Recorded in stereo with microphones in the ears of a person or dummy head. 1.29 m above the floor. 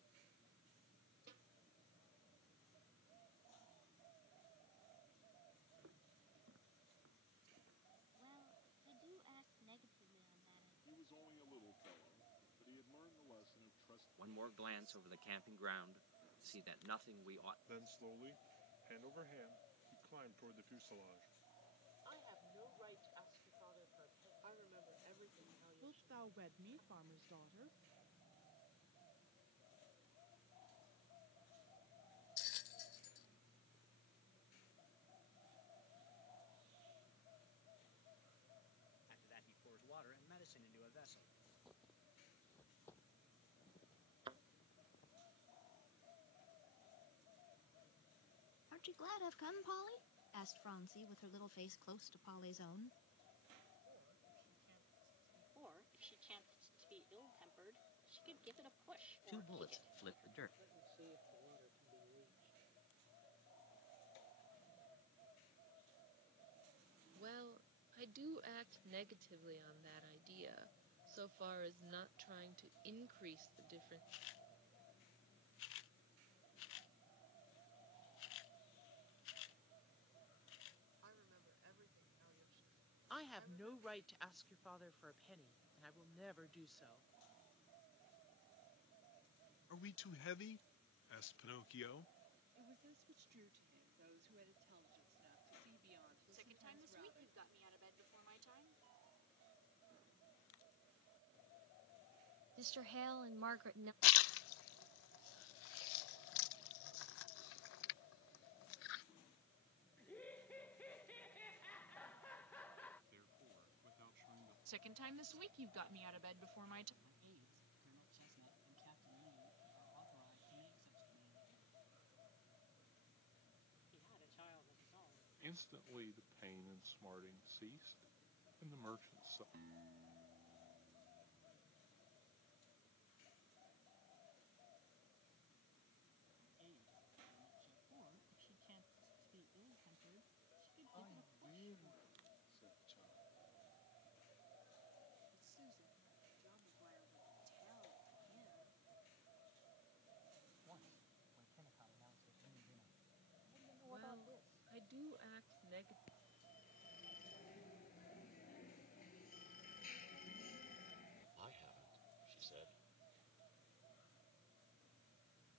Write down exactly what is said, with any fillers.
Well, he do act negatively on Dada. He was only a little fellow, but he had learned the lesson of trust. One more glance over the camping ground to see that nothing we ought... Then slowly, hand over hand, he climbed toward the fuselage. I have no right to ask your father for a pay. I remember everything how you... Wilt thou wed me, farmer's daughter? After that he poured water and medicine into a vessel. Aren't you glad I've come, Polly? Asked Francie, with her little face close to Polly's own. Or, if she chanced to be ill-tempered, she could give it a push. Two bullets flipped the dirt. Let me see if the water can be reached. Well, I do act negatively on that idea, so far as not trying to increase the difference. I have no right to ask your father for a penny, and I will never do so. Are we too heavy? Asked Pinocchio. It was this which drew to him those who had intelligence enough to see beyond his Second time this week you've got me out of bed before my time. Mister Hale and Margaret... No Second time this week you've got me out of bed before my time. My aides, Colonel Chestnut and Captain Lee, are authorized to make such demand. He had a child of his own. Instantly the pain and smarting ceased, and the merchant saw. Aides, or if she chanced to be ill-tempered, she could give it a push. Really? Said the child. Susan, John McGuire would tell him. Once, when Kennicott announced his noon dinner. What do you know well, about this? I do act negative. I haven't, she said.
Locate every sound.
1.3 s a snare drum: 50° right (ahead or behind)
5.8 s footsteps: 70° right (ahead or behind)
8.2 s a woman speaking: 25° right (ahead or behind)
10.8 s a man speaking: 20° left (ahead or behind)
14.2 s a man speaking: 75° right (ahead or behind)
17.7 s a man speaking: 50° right (ahead or behind)
22.1 s a woman speaking: 25° right (ahead or behind)
24.4 s a woman speaking: 40° right (ahead or behind)
25.8 s a woman speaking: 55° right (ahead or behind)
32.4 s a bell: 50° left (ahead or behind)
39.1 s a man speaking: 50° left (ahead or behind)
41.5 s footsteps: 5° right (ahead or behind); by 45.2 s 45° left (ahead or behind)
44.3 s a thud: 30° right (ahead or behind)
48.7 s a woman speaking: 75° left (ahead or behind)
53.9 s a woman speaking: 60° right (ahead or behind)
55.5 s a woman speaking: 10° right (ahead or behind)
59.3 s a man speaking: 65° left (ahead or behind)
60.6 s a man speaking: 50° right (ahead or behind)
67.2 s a woman speaking: 50° right (ahead or behind)
74.1 s a camera shutter: 65° left (ahead or behind)
81.0 s a woman speaking: 70° right (ahead or behind)
83.1 s a woman speaking: centre (ahead or behind)
89.7 s a man speaking: 55° left (ahead or behind)
92.6 s a woman speaking: 55° right (ahead or behind)
96.3 s a woman speaking: 80° right
102.6 s a woman speaking: 75° right (ahead or behind)
104.0 s a splash: 75° left (ahead or behind)
110.0 s laughter: 10° left (ahead or behind)
113.1 s a man speaking: 60° right (ahead or behind)
114.7 s a woman speaking: 80° right
117.0 s a man speaking: 85° right
123.9 s a man speaking: 30° left (ahead or behind)
125.4 s a man speaking: 15° right (ahead or behind)
129.5 s a guitar: 55° right (ahead or behind)
136.4 s a man speaking: 40° right (ahead or behind)
137.9 s a woman speaking: 45° right (ahead or behind)
140.9 s a man speaking: 30° left (ahead or behind)
145.3 s a woman speaking: 80° right
150.7 s a man speaking: 15° right (ahead or behind)
153.8 s a woman speaking: 60° right (ahead or behind)
156.1 s a phone ringing: 45° left (ahead or behind)
161.4 s a man speaking: 40° right (ahead or behind)